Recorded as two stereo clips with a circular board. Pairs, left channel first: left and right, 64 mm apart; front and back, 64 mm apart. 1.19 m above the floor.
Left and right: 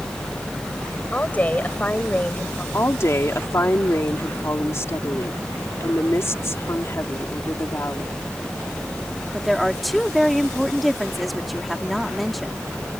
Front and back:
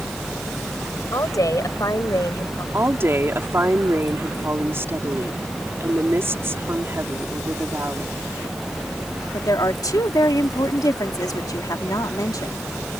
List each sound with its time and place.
1.1 s a woman speaking: 25° left
2.7 s a woman speaking: 130° left
9.3 s a woman speaking: straight ahead